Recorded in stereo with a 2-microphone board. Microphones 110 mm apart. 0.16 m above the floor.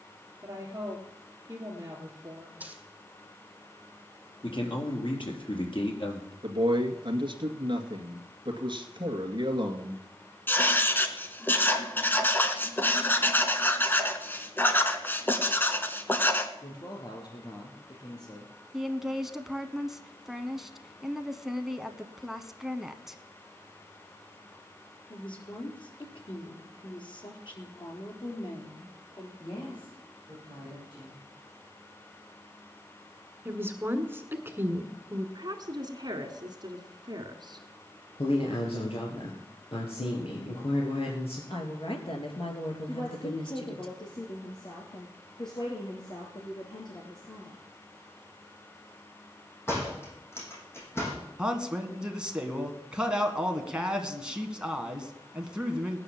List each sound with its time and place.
0.4 s a woman speaking: 20° right (ahead or behind), 3 m
2.6 s a dropped coin: 15° right (ahead or behind), 2 m
4.4 s a man speaking: 55° left (ahead or behind), 3.5 m
6.4 s a man speaking: 50° right (ahead or behind), 2 m
10.5 s writing: 20° left (ahead or behind), 1.3 m
16.6 s a man speaking: 40° left (ahead or behind), 3.5 m
18.7 s a woman speaking: 5° right (ahead or behind), 1.1 m
25.1 s a woman speaking: 50° left (ahead or behind), 4 m
29.4 s a woman speaking: 45° left (ahead or behind), 7 m
33.5 s a woman speaking: 20° right (ahead or behind), 1.7 m
35.4 s a woman speaking: 40° right (ahead or behind), 2.0 m
38.2 s a man speaking: 70° left (ahead or behind), 3.5 m
41.5 s a woman speaking: 55° left (ahead or behind), 3.5 m
42.9 s a woman speaking: 45° left (ahead or behind), 3 m
49.7 s a door slam: 20° left (ahead or behind), 5.5 m
51.4 s a man speaking: 10° right (ahead or behind), 1.8 m